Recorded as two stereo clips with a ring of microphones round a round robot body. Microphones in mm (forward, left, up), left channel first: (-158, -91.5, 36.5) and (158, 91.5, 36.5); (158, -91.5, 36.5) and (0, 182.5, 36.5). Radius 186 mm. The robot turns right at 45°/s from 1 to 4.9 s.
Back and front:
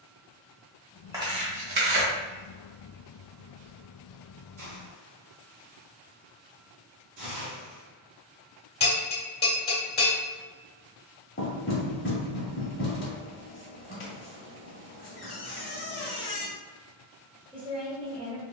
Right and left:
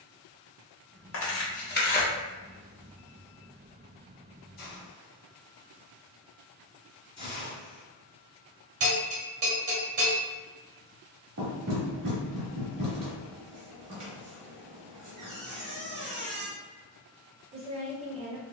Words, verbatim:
Is there anything, Anna?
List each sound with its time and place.
1.1 s tearing paper: 45° right, 1.3 m; by 2.1 s 5° right, 1.3 m
4.6 s a hiss: 5° right, 1.7 m; by 7.8 s 10° left, 1.7 m
8.8 s a bell: 140° left, 2.0 m
11.4 s knocking: 150° left, 1.5 m
17.5 s a woman speaking: 85° left, 0.9 m